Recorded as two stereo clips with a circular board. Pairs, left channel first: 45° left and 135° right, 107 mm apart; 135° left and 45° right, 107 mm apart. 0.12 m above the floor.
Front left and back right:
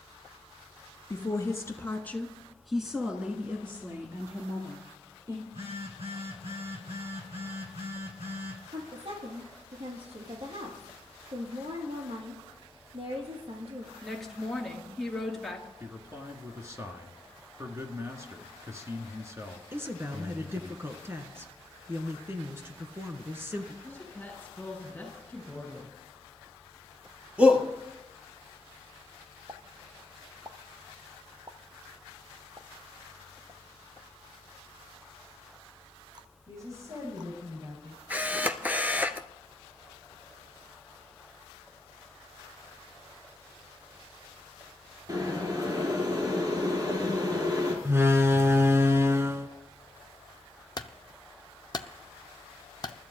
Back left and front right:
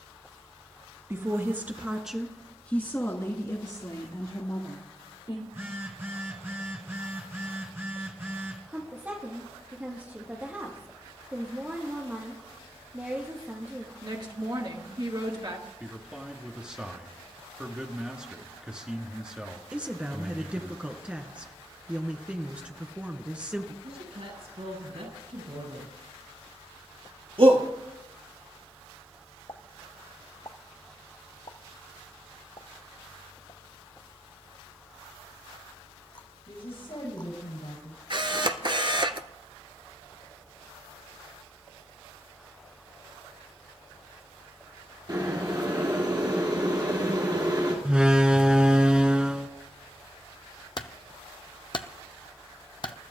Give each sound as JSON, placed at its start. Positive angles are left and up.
{"t": 1.1, "sound": "a woman speaking", "azimuth_deg": 10, "distance_m": 2.0}
{"t": 5.5, "sound": "a phone buzzing", "azimuth_deg": -115, "distance_m": 2.0}
{"t": 8.7, "sound": "a woman speaking", "azimuth_deg": -120, "distance_m": 3.5}
{"t": 14.0, "sound": "a woman speaking", "azimuth_deg": -40, "distance_m": 2.0}
{"t": 15.8, "sound": "a man speaking", "azimuth_deg": -120, "distance_m": 1.9}
{"t": 19.7, "sound": "a woman speaking", "azimuth_deg": -110, "distance_m": 1.3}
{"t": 23.8, "sound": "a woman speaking", "azimuth_deg": -30, "distance_m": 8.0}
{"t": 27.4, "sound": "a shout", "azimuth_deg": -60, "distance_m": 3.0}
{"t": 29.5, "sound": "a pop", "azimuth_deg": 180, "distance_m": 1.5}
{"t": 36.5, "sound": "a woman speaking", "azimuth_deg": 165, "distance_m": 7.5}
{"t": 38.1, "sound": "a camera shutter", "azimuth_deg": -65, "distance_m": 0.8}
{"t": 45.1, "sound": "boiling", "azimuth_deg": -90, "distance_m": 3.5}
{"t": 47.9, "sound": "a door slam", "azimuth_deg": -115, "distance_m": 0.8}
{"t": 50.8, "sound": "a clunk", "azimuth_deg": 95, "distance_m": 0.8}